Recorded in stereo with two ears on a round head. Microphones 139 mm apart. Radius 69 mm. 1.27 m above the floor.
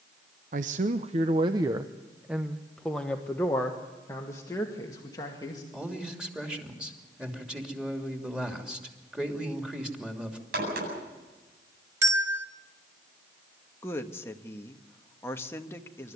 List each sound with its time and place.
0.5 s a man speaking: 60° right (ahead or behind), 0.9 m; by 5.6 s 30° left (ahead or behind), 2.5 m
5.7 s a man speaking: 5° right (ahead or behind), 3 m
10.5 s a crack: 75° right (ahead or behind), 8.5 m
12.0 s a bell: 20° right (ahead or behind), 1.0 m
13.8 s a woman speaking: 15° left (ahead or behind), 1.3 m